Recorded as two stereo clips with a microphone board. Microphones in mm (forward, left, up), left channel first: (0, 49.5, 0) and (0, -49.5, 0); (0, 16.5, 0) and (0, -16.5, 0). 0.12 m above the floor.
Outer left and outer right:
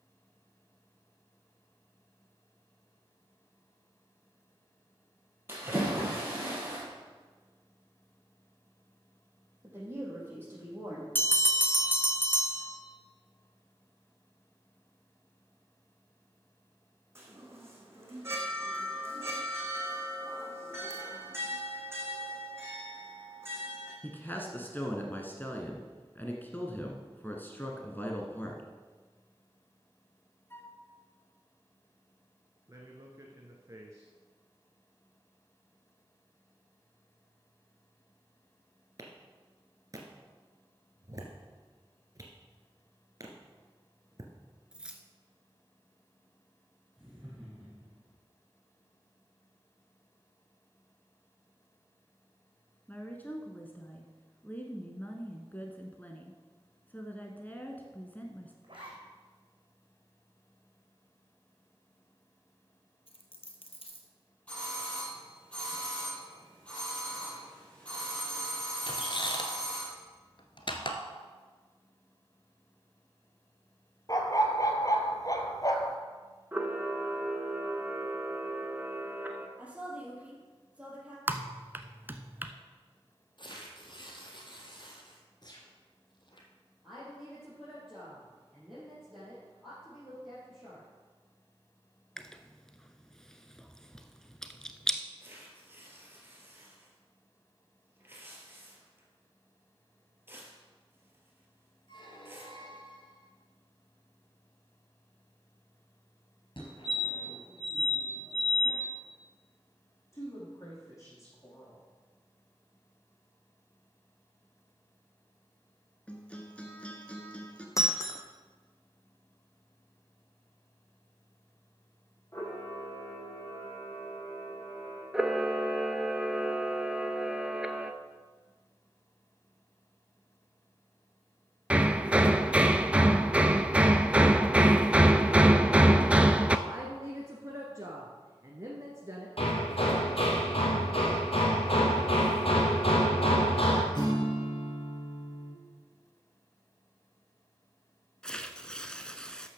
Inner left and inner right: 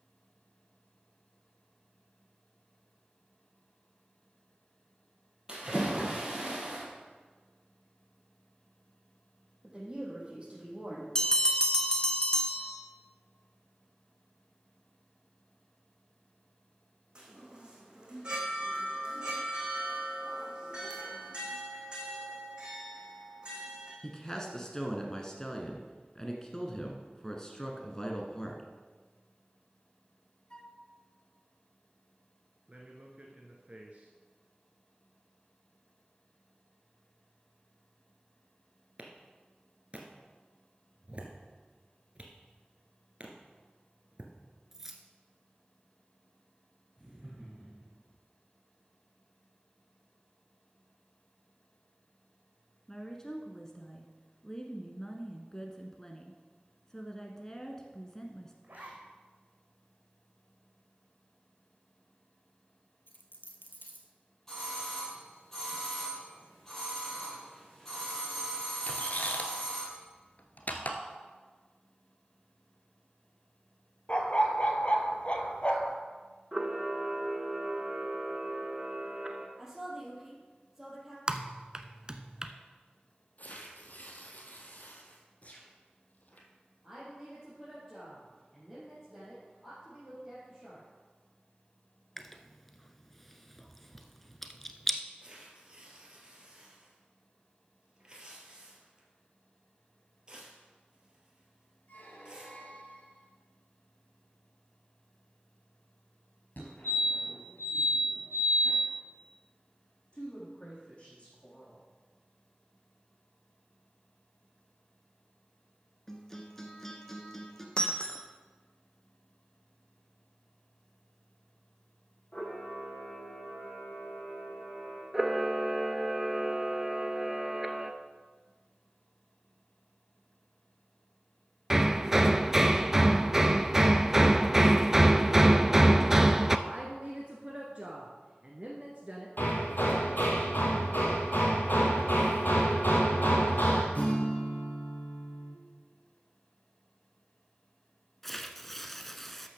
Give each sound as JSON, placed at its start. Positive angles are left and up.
{"t": 5.5, "sound": "a splash", "side_deg": -25, "distance_m": 3.5}
{"t": 9.6, "sound": "a woman speaking", "side_deg": -25, "distance_m": 5.0}
{"t": 11.2, "sound": "a bell", "side_deg": 20, "distance_m": 1.3}
{"t": 17.1, "sound": "a chime", "side_deg": -25, "distance_m": 3.0}
{"t": 24.0, "sound": "a man speaking", "side_deg": 20, "distance_m": 1.4}
{"t": 30.5, "sound": "a flute", "side_deg": 25, "distance_m": 0.9}
{"t": 32.7, "sound": "a man speaking", "side_deg": -35, "distance_m": 1.7}
{"t": 39.0, "sound": "a clap", "side_deg": -35, "distance_m": 1.8}
{"t": 44.7, "sound": "keys jangling", "side_deg": -10, "distance_m": 1.3}
{"t": 47.0, "sound": "laughter", "side_deg": -5, "distance_m": 5.0}
{"t": 52.9, "sound": "a woman speaking", "side_deg": 15, "distance_m": 1.1}
{"t": 58.6, "sound": "a zipper", "side_deg": -55, "distance_m": 3.5}
{"t": 63.1, "sound": "a dropped coin", "side_deg": 70, "distance_m": 1.4}
{"t": 64.5, "sound": "a doorbell", "side_deg": 10, "distance_m": 4.5}
{"t": 68.9, "sound": "a squeak", "side_deg": 50, "distance_m": 1.1}
{"t": 74.1, "sound": "a dog barking", "side_deg": 35, "distance_m": 1.1}
{"t": 76.5, "sound": "a camera shutter", "side_deg": -20, "distance_m": 1.1}
{"t": 79.6, "sound": "a woman speaking", "side_deg": -10, "distance_m": 3.0}
{"t": 81.3, "sound": "typing on a keyboard", "side_deg": -20, "distance_m": 0.8}
{"t": 83.4, "sound": "tearing paper", "side_deg": 50, "distance_m": 1.8}
{"t": 85.4, "sound": "a gunshot", "side_deg": 45, "distance_m": 2.0}
{"t": 86.8, "sound": "a woman speaking", "side_deg": 0, "distance_m": 4.5}
{"t": 92.2, "sound": "chewing", "side_deg": 5, "distance_m": 0.8}
{"t": 95.2, "sound": "tearing paper", "side_deg": -25, "distance_m": 2.5}
{"t": 101.9, "sound": "a squeak", "side_deg": 50, "distance_m": 1.7}
{"t": 106.6, "sound": "a fire alarm", "side_deg": 55, "distance_m": 4.0}
{"t": 110.1, "sound": "a woman speaking", "side_deg": 30, "distance_m": 5.5}
{"t": 116.1, "sound": "a guitar", "side_deg": 10, "distance_m": 1.4}
{"t": 117.8, "sound": "breaking glass", "side_deg": 30, "distance_m": 1.3}
{"t": 122.3, "sound": "a camera shutter", "side_deg": 25, "distance_m": 5.0}
{"t": 125.1, "sound": "a camera shutter", "side_deg": -5, "distance_m": 0.8}
{"t": 131.7, "sound": "hammering", "side_deg": -10, "distance_m": 0.5}
{"t": 136.7, "sound": "a woman speaking", "side_deg": -30, "distance_m": 1.4}
{"t": 139.4, "sound": "hammering", "side_deg": 70, "distance_m": 2.0}
{"t": 143.9, "sound": "a guitar", "side_deg": 45, "distance_m": 3.0}
{"t": 148.2, "sound": "tearing paper", "side_deg": 10, "distance_m": 0.8}